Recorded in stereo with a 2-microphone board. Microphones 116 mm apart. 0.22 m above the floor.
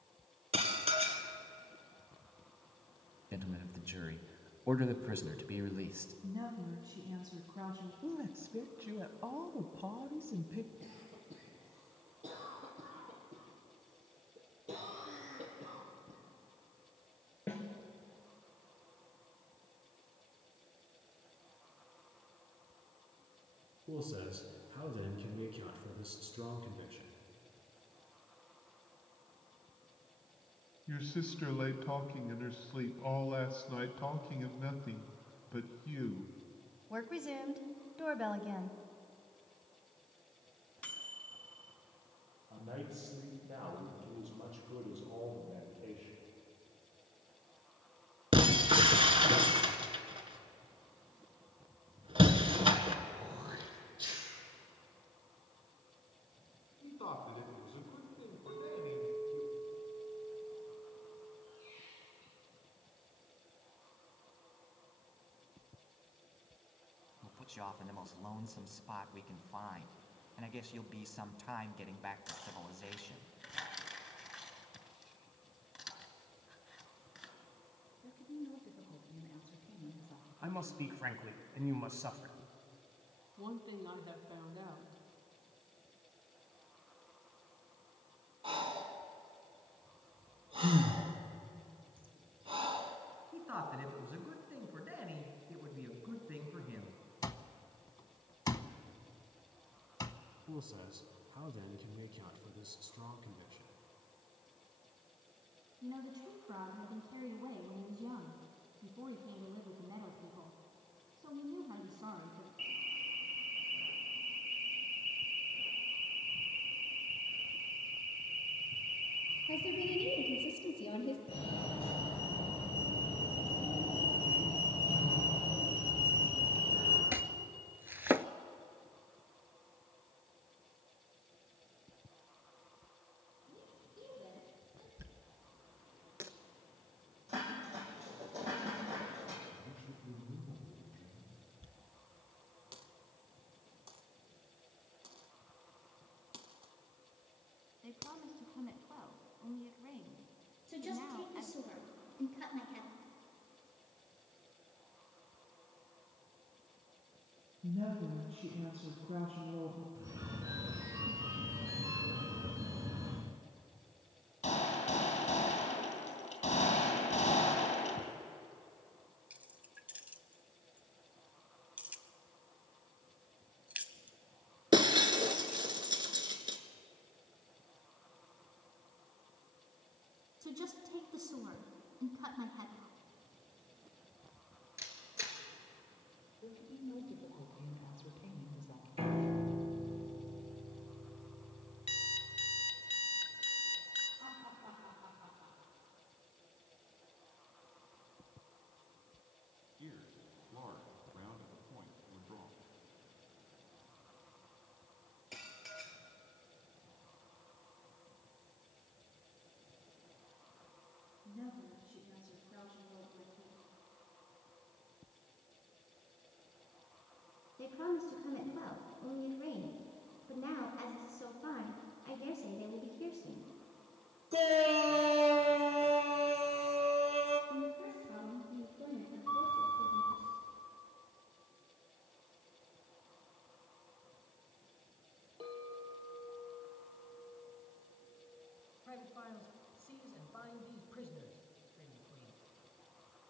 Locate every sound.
0.5 s dishes clattering: 60° right (ahead or behind), 2 m
3.3 s a man speaking: 20° right (ahead or behind), 1.1 m
6.2 s a woman speaking: 35° right (ahead or behind), 2.0 m
8.0 s a woman speaking: 20° right (ahead or behind), 1.1 m
10.8 s a cough: 80° right, 6 m
17.5 s a snare drum: 20° left (ahead or behind), 3.5 m
23.9 s a man speaking: 55° right (ahead or behind), 3.5 m
30.9 s a man speaking: 10° left (ahead or behind), 1.1 m
36.9 s a woman speaking: 5° right (ahead or behind), 1.2 m
40.8 s a microwave: 10° left (ahead or behind), 1.6 m
42.5 s a man speaking: 75° right (ahead or behind), 6.5 m
48.3 s breaking glass: 50° right (ahead or behind), 1.5 m
53.0 s throat clearing: 40° right (ahead or behind), 5.5 m
56.8 s a man speaking: 50° left (ahead or behind), 2.5 m
58.5 s a clink: 70° right (ahead or behind), 7 m
61.4 s a squeak: 65° right (ahead or behind), 9.5 m
67.2 s a man speaking: centre (ahead or behind), 1.1 m
72.3 s knocking: 5° right (ahead or behind), 2 m
78.0 s a woman speaking: 10° left (ahead or behind), 3.5 m
80.4 s a man speaking: 25° right (ahead or behind), 1.3 m
83.4 s a woman speaking: 40° right (ahead or behind), 1.7 m
88.4 s breathing: 50° right (ahead or behind), 1.6 m
93.3 s a man speaking: 15° right (ahead or behind), 3 m
97.2 s an alarm clock: 30° left (ahead or behind), 0.7 m
100.5 s a man speaking: 45° right (ahead or behind), 1.5 m
105.8 s a woman speaking: 35° right (ahead or behind), 1.9 m
112.6 s an alarm: 5° left (ahead or behind), 3.5 m
119.5 s a woman speaking: 45° left (ahead or behind), 3.5 m
121.3 s a fire alarm: 50° left (ahead or behind), 6.5 m
127.1 s chopping: 20° right (ahead or behind), 0.6 m
133.5 s a woman speaking: 40° right (ahead or behind), 7.5 m
135.0 s a dropped coin: 20° right (ahead or behind), 1.1 m
137.3 s dishes clattering: 70° right (ahead or behind), 7 m
139.4 s a man speaking: 80° right, 6.5 m
141.6 s a dropped coin: 55° right (ahead or behind), 1.0 m
147.8 s a woman speaking: 10° right (ahead or behind), 1.8 m
150.7 s a woman speaking: centre (ahead or behind), 5 m
157.6 s a woman speaking: 60° right (ahead or behind), 3 m
159.9 s a phone ringing: 30° right (ahead or behind), 1.3 m
164.4 s a gunshot: 75° left (ahead or behind), 2.5 m
169.3 s keys jangling: 15° right (ahead or behind), 0.7 m
174.7 s breaking glass: 40° right (ahead or behind), 1.4 m
180.4 s a woman speaking: 35° right (ahead or behind), 2 m
184.8 s a camera shutter: 25° right (ahead or behind), 3 m
186.4 s a woman speaking: 50° left (ahead or behind), 4.5 m
189.0 s a piano: 60° right (ahead or behind), 2.0 m
191.9 s an alarm clock: 65° left (ahead or behind), 1.8 m
194.2 s laughter: 60° right (ahead or behind), 9 m
199.8 s a man speaking: 45° right (ahead or behind), 2.5 m
205.3 s dishes clattering: centre (ahead or behind), 3.5 m
211.2 s a woman speaking: 10° right (ahead or behind), 4 m
217.6 s a woman speaking: 25° left (ahead or behind), 2.5 m
224.3 s a shout: 60° right (ahead or behind), 3 m
227.5 s a woman speaking: 50° right (ahead or behind), 4 m
229.3 s a flute: 15° left (ahead or behind), 4 m
235.4 s a clink: 45° right (ahead or behind), 3.5 m
238.9 s a man speaking: 10° left (ahead or behind), 1.9 m